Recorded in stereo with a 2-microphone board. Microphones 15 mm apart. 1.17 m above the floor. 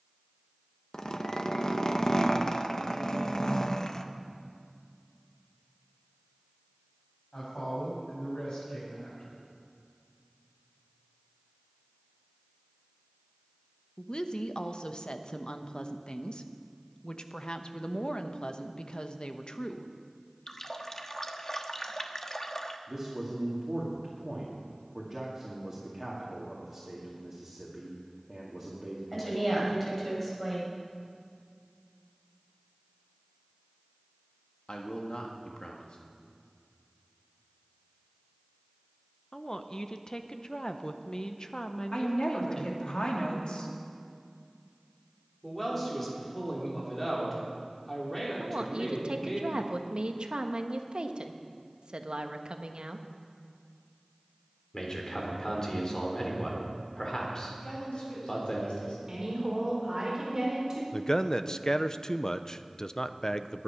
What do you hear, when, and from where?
0.9 s a zipper: 35° left (ahead or behind), 0.9 m
7.3 s a man speaking: 70° left (ahead or behind), 6 m
14.0 s a woman speaking: 70° left (ahead or behind), 1.0 m
20.5 s a running tap: 30° left (ahead or behind), 1.0 m
22.9 s a man speaking: 5° right (ahead or behind), 2.5 m
29.1 s a woman speaking: 10° left (ahead or behind), 5.5 m
34.7 s a man speaking: 85° left, 1.4 m
39.3 s a woman speaking: 45° left (ahead or behind), 0.9 m
41.9 s a woman speaking: 75° left (ahead or behind), 2.5 m
45.4 s a man speaking: 15° left (ahead or behind), 4 m
48.4 s a woman speaking: 80° right, 1.2 m
54.7 s a man speaking: 40° left (ahead or behind), 3.5 m
57.6 s a woman speaking: 80° left, 6.5 m
59.1 s a woman speaking: 35° right (ahead or behind), 5 m
60.9 s a man speaking: 40° left (ahead or behind), 0.6 m